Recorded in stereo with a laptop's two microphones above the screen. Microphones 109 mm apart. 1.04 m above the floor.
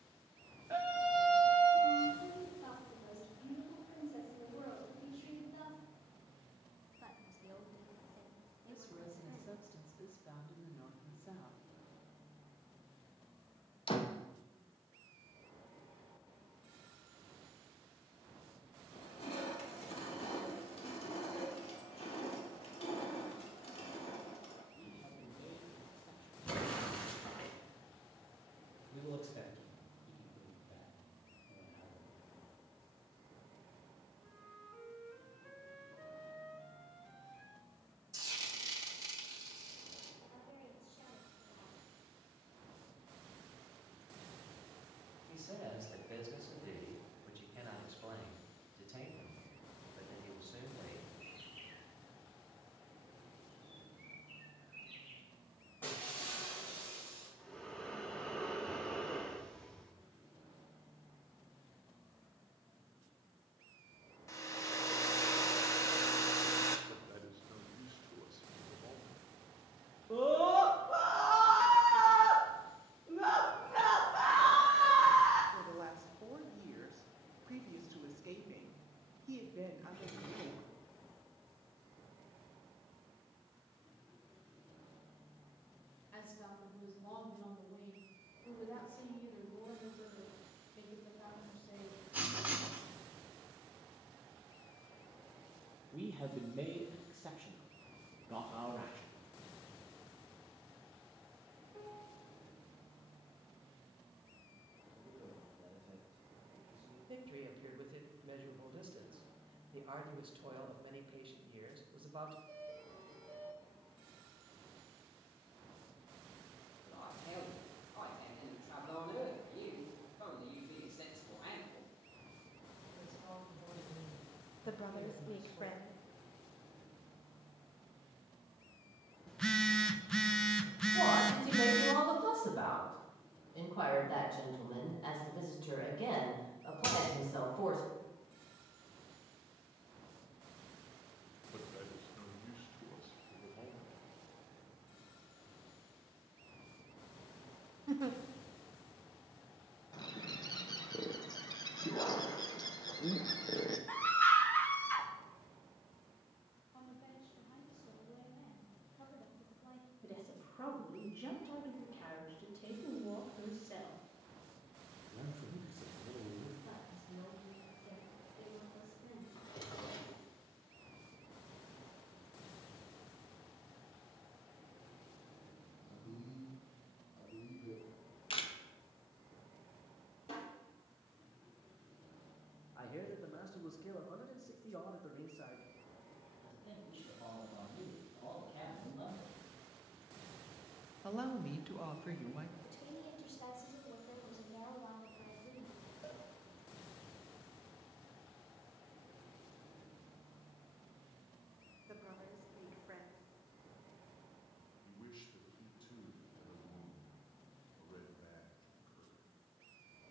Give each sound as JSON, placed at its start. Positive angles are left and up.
{"t": 0.7, "sound": "a scream", "side_deg": -25, "distance_m": 0.7}
{"t": 2.2, "sound": "a woman speaking", "side_deg": 85, "distance_m": 3.0}
{"t": 7.0, "sound": "a woman speaking", "side_deg": -30, "distance_m": 0.9}
{"t": 8.7, "sound": "a woman speaking", "side_deg": 20, "distance_m": 1.0}
{"t": 13.9, "sound": "a door slam", "side_deg": 60, "distance_m": 0.6}
{"t": 18.9, "sound": "crushing", "side_deg": 75, "distance_m": 1.5}
{"t": 24.7, "sound": "a man speaking", "side_deg": 50, "distance_m": 1.5}
{"t": 26.4, "sound": "an explosion", "side_deg": 10, "distance_m": 2.5}
{"t": 28.9, "sound": "a man speaking", "side_deg": 75, "distance_m": 2.0}
{"t": 34.2, "sound": "a flute", "side_deg": 0, "distance_m": 0.9}
{"t": 38.1, "sound": "frying", "side_deg": -35, "distance_m": 0.9}
{"t": 40.2, "sound": "a woman speaking", "side_deg": 65, "distance_m": 1.5}
{"t": 45.3, "sound": "a man speaking", "side_deg": -25, "distance_m": 2.5}
{"t": 51.2, "sound": "a bird", "side_deg": 5, "distance_m": 4.0}
{"t": 55.8, "sound": "breaking glass", "side_deg": 20, "distance_m": 3.5}
{"t": 57.4, "sound": "breathing", "side_deg": 5, "distance_m": 0.8}
{"t": 64.3, "sound": "a hair dryer", "side_deg": 30, "distance_m": 0.7}
{"t": 66.9, "sound": "a man speaking", "side_deg": -40, "distance_m": 1.0}
{"t": 70.1, "sound": "a scream", "side_deg": 5, "distance_m": 1.2}
{"t": 75.5, "sound": "a woman speaking", "side_deg": -30, "distance_m": 0.8}
{"t": 79.8, "sound": "a drawer", "side_deg": 15, "distance_m": 1.1}
{"t": 86.1, "sound": "a woman speaking", "side_deg": 20, "distance_m": 4.0}
{"t": 92.1, "sound": "writing", "side_deg": -15, "distance_m": 1.0}
{"t": 95.9, "sound": "a man speaking", "side_deg": -15, "distance_m": 0.6}
{"t": 101.7, "sound": "a piano", "side_deg": 15, "distance_m": 2.5}
{"t": 104.8, "sound": "a man speaking", "side_deg": -20, "distance_m": 1.5}
{"t": 107.1, "sound": "a man speaking", "side_deg": -55, "distance_m": 1.0}
{"t": 112.5, "sound": "a doorbell", "side_deg": 60, "distance_m": 3.0}
{"t": 116.8, "sound": "a man speaking", "side_deg": 45, "distance_m": 3.5}
{"t": 122.9, "sound": "a woman speaking", "side_deg": 5, "distance_m": 1.3}
{"t": 124.7, "sound": "a woman speaking", "side_deg": 50, "distance_m": 0.8}
{"t": 129.3, "sound": "a phone buzzing", "side_deg": 5, "distance_m": 0.5}
{"t": 130.9, "sound": "a woman speaking", "side_deg": 55, "distance_m": 4.5}
{"t": 136.8, "sound": "a dropped coin", "side_deg": 15, "distance_m": 2.0}
{"t": 141.5, "sound": "a man speaking", "side_deg": 15, "distance_m": 0.8}
{"t": 147.9, "sound": "a giggle", "side_deg": -35, "distance_m": 0.6}
{"t": 149.9, "sound": "a bird", "side_deg": 40, "distance_m": 0.6}
{"t": 153.9, "sound": "a scream", "side_deg": 20, "distance_m": 0.9}
{"t": 156.7, "sound": "a woman speaking", "side_deg": 45, "distance_m": 1.1}
{"t": 160.0, "sound": "a woman speaking", "side_deg": 25, "distance_m": 2.5}
{"t": 165.1, "sound": "a man speaking", "side_deg": -70, "distance_m": 0.7}
{"t": 166.6, "sound": "a woman speaking", "side_deg": 70, "distance_m": 3.5}
{"t": 169.3, "sound": "a drawer", "side_deg": 40, "distance_m": 1.0}
{"t": 175.8, "sound": "a man speaking", "side_deg": 55, "distance_m": 2.0}
{"t": 178.3, "sound": "a camera shutter", "side_deg": 60, "distance_m": 0.6}
{"t": 180.3, "sound": "a snare drum", "side_deg": 75, "distance_m": 3.5}
{"t": 182.8, "sound": "a man speaking", "side_deg": 35, "distance_m": 1.0}
{"t": 186.4, "sound": "a man speaking", "side_deg": 75, "distance_m": 4.0}
{"t": 191.0, "sound": "a woman speaking", "side_deg": 5, "distance_m": 0.9}
{"t": 192.6, "sound": "a woman speaking", "side_deg": 70, "distance_m": 1.5}
{"t": 196.0, "sound": "a cowbell", "side_deg": 30, "distance_m": 1.7}
{"t": 201.9, "sound": "a woman speaking", "side_deg": -30, "distance_m": 1.0}
{"t": 204.8, "sound": "a man speaking", "side_deg": 50, "distance_m": 1.3}